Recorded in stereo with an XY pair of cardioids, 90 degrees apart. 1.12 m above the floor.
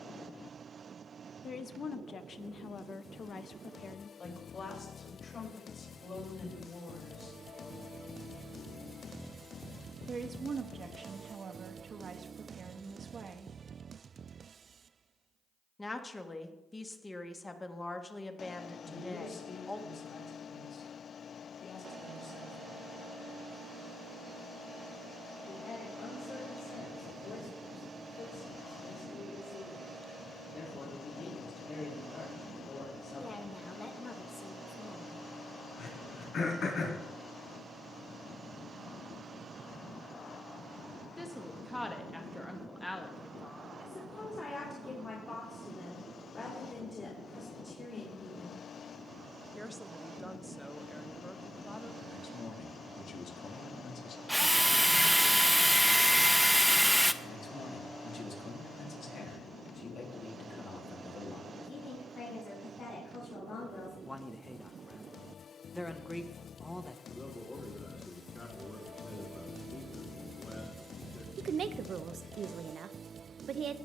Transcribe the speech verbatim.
There is one objection, however, to rice prepared like blasts of trumpets blown in wars. There is one objection, however, to rice prepared in this way. Naturally, these theories have been largely abandoned today. Therefore, the deed was to bury the ark or something. Yeah, now let Mother see what's Thistle had caught it after Uncle Alec had gone. I suppose I ought to give my box to them rather than to Presbyterian people. Scarcely had he done so ere he heard the clatter the next morning, when she was coming to Princess Next morning, when she was combing Princess hair, she begged Lee to cut off another lock. Keeping cravings are pathetic cultural mongrels. Why need to hate on them? They're ungrateful, all that. The rebel organized the capital work planned by the speaker. You could make the rules easily enough, but he had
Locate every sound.
1.4 s a woman speaking: 50° left, 0.8 m
4.2 s a woman speaking: 45° left, 5.5 m
10.1 s a woman speaking: 55° right, 1.2 m
15.8 s a woman speaking: 20° left, 1.3 m
18.8 s a man speaking: 60° left, 6.5 m
25.5 s a woman speaking: 65° left, 3.5 m
30.5 s a man speaking: 55° left, 5.5 m
33.2 s a woman speaking: 35° left, 1.3 m
35.8 s throat clearing: 65° left, 3 m
41.2 s a woman speaking: 5° left, 1.1 m
43.8 s a woman speaking: 35° left, 3 m
49.5 s a woman speaking: 5° right, 0.9 m
52.0 s a man speaking: 60° left, 1.6 m
54.3 s a drill: 5° right, 0.6 m
57.2 s a man speaking: 60° left, 2.5 m
61.6 s a woman speaking: 65° left, 5 m
64.0 s a man speaking: 10° left, 1.1 m
67.1 s a man speaking: 20° left, 2.5 m
71.4 s a woman speaking: 65° right, 0.6 m